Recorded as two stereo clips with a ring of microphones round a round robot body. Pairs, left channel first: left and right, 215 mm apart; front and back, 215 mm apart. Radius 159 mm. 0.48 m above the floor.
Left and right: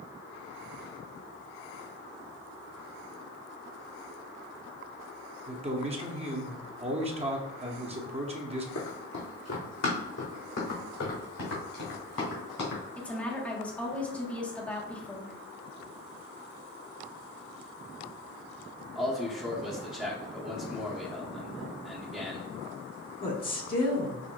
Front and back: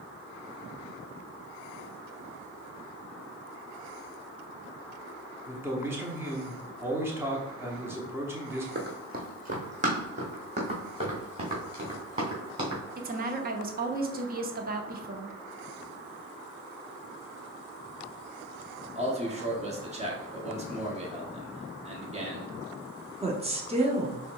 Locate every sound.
5.5 s a man speaking: 110° right, 0.7 m
8.8 s running footsteps: 135° left, 1.2 m; by 12.8 s 110° left, 3.5 m
13.0 s a woman speaking: 170° left, 0.8 m
18.9 s a man speaking: 175° right, 1.1 m
23.2 s a woman speaking: 125° left, 1.4 m